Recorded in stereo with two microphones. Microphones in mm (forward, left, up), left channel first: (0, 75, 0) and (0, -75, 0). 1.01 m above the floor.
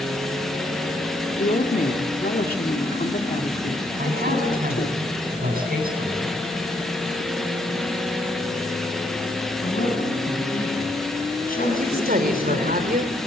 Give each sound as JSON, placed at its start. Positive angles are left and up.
{"t": 1.4, "sound": "a woman speaking", "side_deg": 80, "distance_m": 2.5}
{"t": 4.0, "sound": "a man speaking", "side_deg": -80, "distance_m": 8.0}
{"t": 9.6, "sound": "a woman speaking", "side_deg": 70, "distance_m": 6.5}
{"t": 11.7, "sound": "a woman speaking", "side_deg": -80, "distance_m": 3.0}